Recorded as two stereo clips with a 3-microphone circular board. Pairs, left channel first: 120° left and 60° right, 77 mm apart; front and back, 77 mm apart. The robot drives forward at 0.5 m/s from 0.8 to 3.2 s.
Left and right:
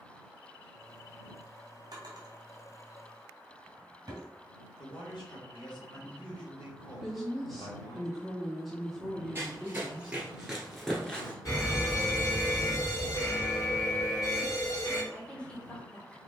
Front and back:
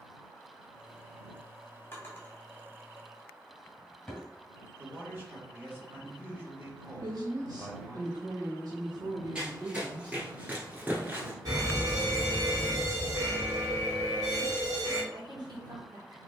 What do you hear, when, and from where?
1.9 s a drawer: 60° right, 1.9 m; by 4.3 s 80° right, 1.7 m
4.8 s a man speaking: 120° left, 1.4 m
7.0 s a woman speaking: 150° right, 1.6 m
9.3 s running footsteps: 110° right, 1.6 m; by 11.3 s 170° left, 1.2 m
11.4 s a fire alarm: 155° left, 2 m
15.1 s a woman speaking: 160° right, 1.3 m